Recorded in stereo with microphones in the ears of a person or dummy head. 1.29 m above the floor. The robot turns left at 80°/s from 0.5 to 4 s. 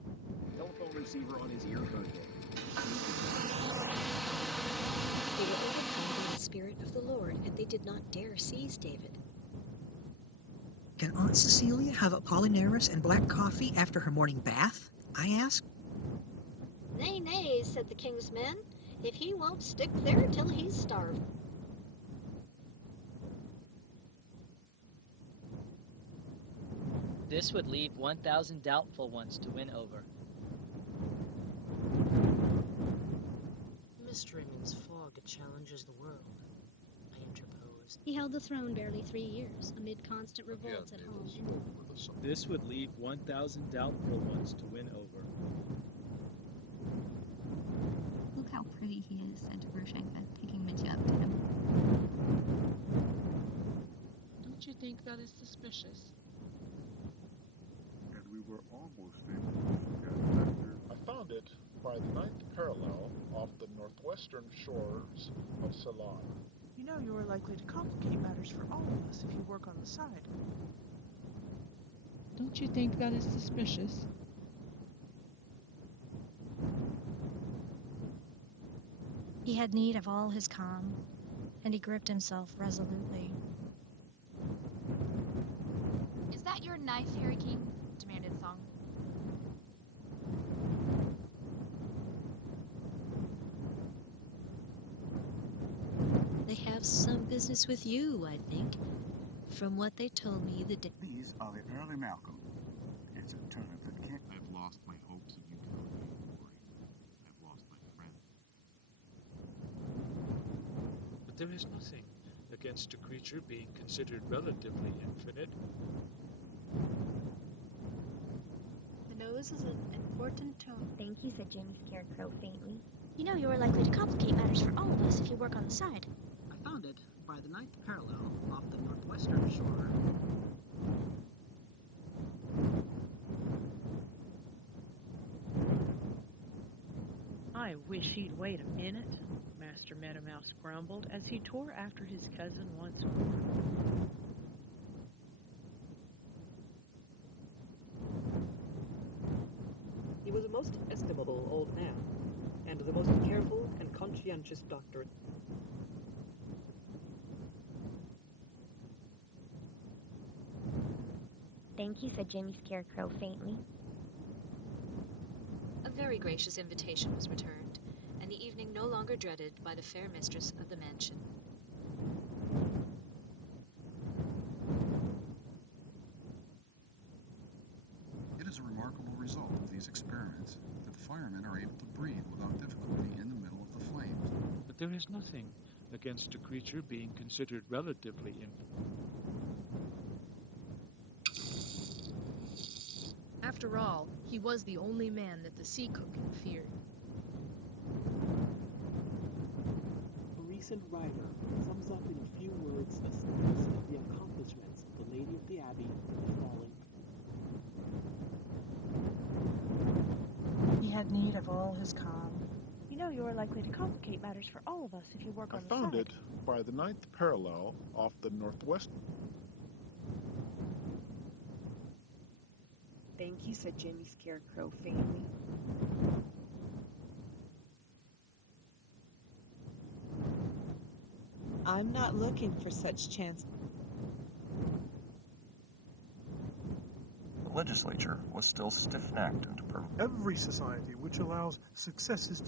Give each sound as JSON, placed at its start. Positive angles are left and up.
{"t": 0.6, "sound": "a man speaking", "azimuth_deg": 160}
{"t": 2.6, "sound": "a hair dryer", "azimuth_deg": -65}
{"t": 5.4, "sound": "a woman speaking", "side_deg": 60}
{"t": 11.0, "sound": "a man speaking", "side_deg": 70}
{"t": 16.9, "sound": "a woman speaking", "side_deg": 40}
{"t": 27.3, "sound": "a man speaking", "side_deg": -50}
{"t": 34.0, "sound": "a woman speaking", "side_deg": 70}
{"t": 38.1, "sound": "a woman speaking", "side_deg": 35}
{"t": 40.5, "sound": "a man speaking", "side_deg": 75}
{"t": 42.2, "sound": "a man speaking", "side_deg": 50}
{"t": 48.4, "sound": "a woman speaking", "side_deg": 85}
{"t": 54.4, "sound": "a woman speaking", "side_deg": -25}
{"t": 58.1, "sound": "a man speaking", "side_deg": -15}
{"t": 60.9, "sound": "a man speaking", "side_deg": -35}
{"t": 66.8, "sound": "a woman speaking", "side_deg": -70}
{"t": 72.4, "sound": "a woman speaking", "side_deg": 50}
{"t": 79.5, "sound": "a woman speaking", "side_deg": -65}
{"t": 86.3, "sound": "a woman speaking", "side_deg": -80}
{"t": 96.5, "sound": "a woman speaking", "side_deg": 70}
{"t": 101.0, "sound": "a man speaking", "side_deg": -20}
{"t": 104.3, "sound": "a man speaking", "side_deg": -55}
{"t": 111.3, "sound": "a man speaking", "side_deg": 80}
{"t": 119.1, "sound": "a woman speaking", "side_deg": -45}
{"t": 121.0, "sound": "a woman speaking", "side_deg": 15}
{"t": 123.2, "sound": "a woman speaking", "side_deg": -60}
{"t": 126.5, "sound": "a man speaking", "side_deg": 80}
{"t": 137.5, "sound": "a woman speaking", "side_deg": -5}
{"t": 150.2, "sound": "a man speaking", "side_deg": 45}
{"t": 161.8, "sound": "a woman speaking", "side_deg": 5}
{"t": 165.8, "sound": "a woman speaking", "side_deg": -70}
{"t": 178.4, "sound": "a man speaking", "side_deg": -70}
{"t": 184.7, "sound": "a man speaking", "side_deg": 5}
{"t": 191.2, "sound": "a running tap", "side_deg": -25}
{"t": 193.4, "sound": "a woman speaking", "side_deg": -70}
{"t": 200.4, "sound": "a woman speaking", "side_deg": 40}
{"t": 210.8, "sound": "a woman speaking", "side_deg": 20}
{"t": 212.9, "sound": "a woman speaking", "side_deg": 15}
{"t": 215.5, "sound": "a man speaking", "side_deg": 55}
{"t": 223.2, "sound": "a woman speaking", "side_deg": -45}
{"t": 231.7, "sound": "a woman speaking", "side_deg": 30}
{"t": 237.4, "sound": "a man speaking", "side_deg": -15}
{"t": 240.0, "sound": "a man speaking", "side_deg": -20}